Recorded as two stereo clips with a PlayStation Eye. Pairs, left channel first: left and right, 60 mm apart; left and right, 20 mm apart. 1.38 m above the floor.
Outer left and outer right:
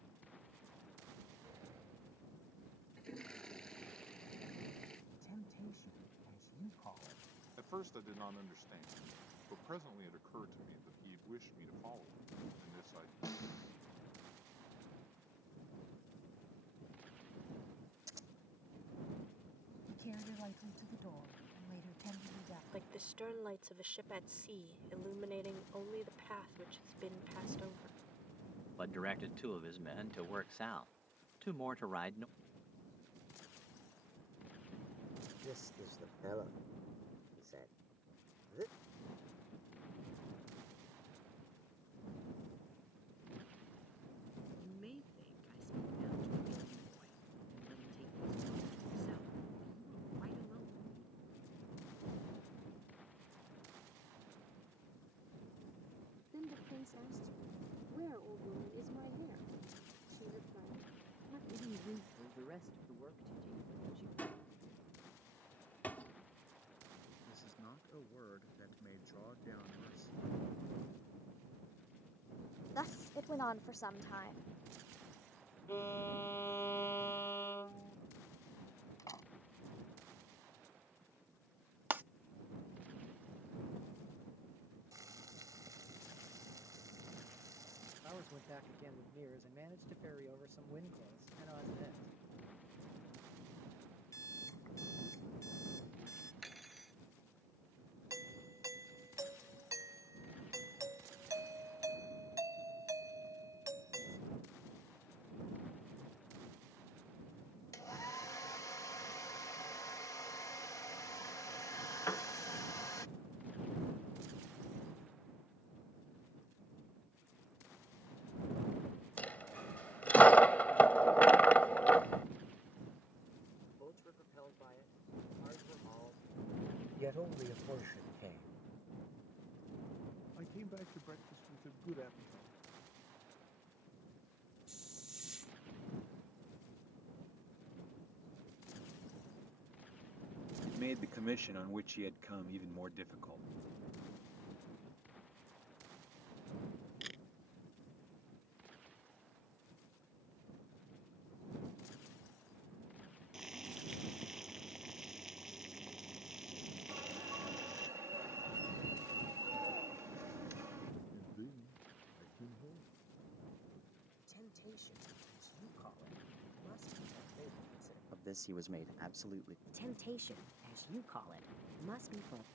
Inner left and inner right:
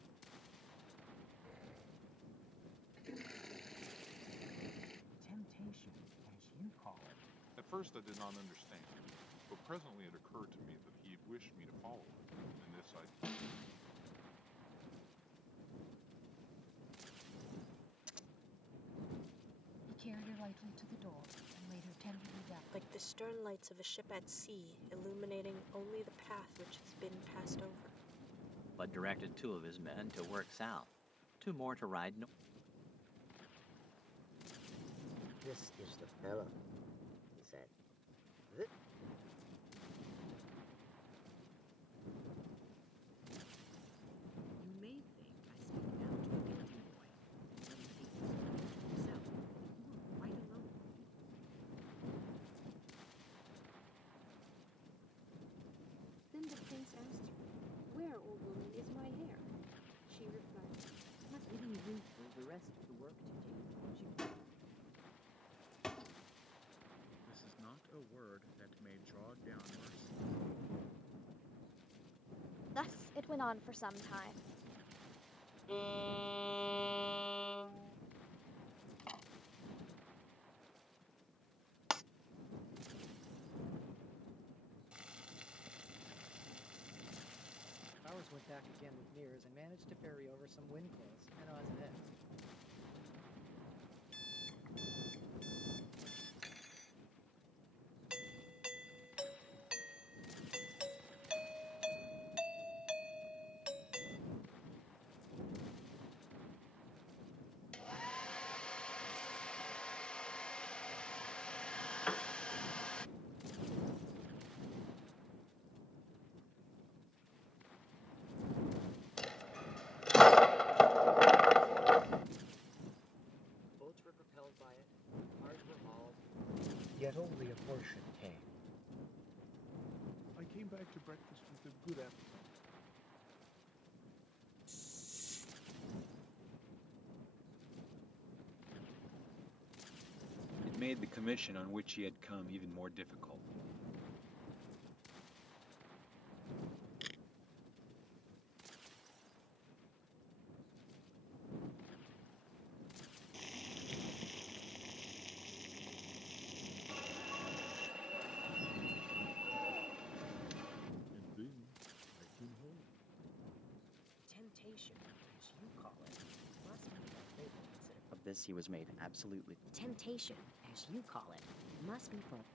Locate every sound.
1.4 s a sliding door: 75° right (ahead or behind)
3.0 s a toilet flushing: 15° left (ahead or behind)
5.1 s a woman speaking: 60° left (ahead or behind)
7.6 s a man speaking: 80° right
13.2 s a snare drum: 70° left (ahead or behind)
18.1 s scissors: 75° right (ahead or behind)
19.9 s a woman speaking: 50° left (ahead or behind)
22.7 s a woman speaking: 20° right (ahead or behind)
28.8 s a man speaking: 20° left (ahead or behind)
35.4 s a man speaking: 70° right (ahead or behind)
44.6 s a woman speaking: 5° right (ahead or behind)
56.3 s a woman speaking: 85° right
61.5 s a woman speaking: 5° right (ahead or behind)
64.2 s a door slam: 30° left (ahead or behind)
67.3 s a man speaking: 75° left (ahead or behind)
72.8 s a woman speaking: 65° left (ahead or behind)
75.7 s a violin: 45° left (ahead or behind)
79.0 s a door slam: 70° left (ahead or behind)
81.9 s breaking glass: 35° right (ahead or behind)
84.9 s boiling: 70° right (ahead or behind)
88.0 s a man speaking: 45° right (ahead or behind)
94.1 s an alarm clock: 65° left (ahead or behind)
96.4 s cutlery clinking: centre (ahead or behind)
98.1 s a doorbell: 65° right (ahead or behind)
107.7 s a hair dryer: 65° left (ahead or behind)
112.1 s a piano: 60° left (ahead or behind)
119.2 s a dropped coin: 30° left (ahead or behind)
123.8 s a man speaking: 60° left (ahead or behind)
127.0 s a man speaking: 55° right (ahead or behind)
130.4 s a man speaking: 55° left (ahead or behind)
134.7 s a hiss: 10° right (ahead or behind)
140.7 s a man speaking: 55° right (ahead or behind)
147.0 s a camera shutter: centre (ahead or behind)
153.3 s boiling: 5° right (ahead or behind)
156.9 s an alarm: 55° right (ahead or behind)
161.1 s a man speaking: 70° left (ahead or behind)
164.2 s a woman speaking: 70° left (ahead or behind)
168.1 s a man speaking: 65° right (ahead or behind)
169.7 s a woman speaking: 40° right (ahead or behind)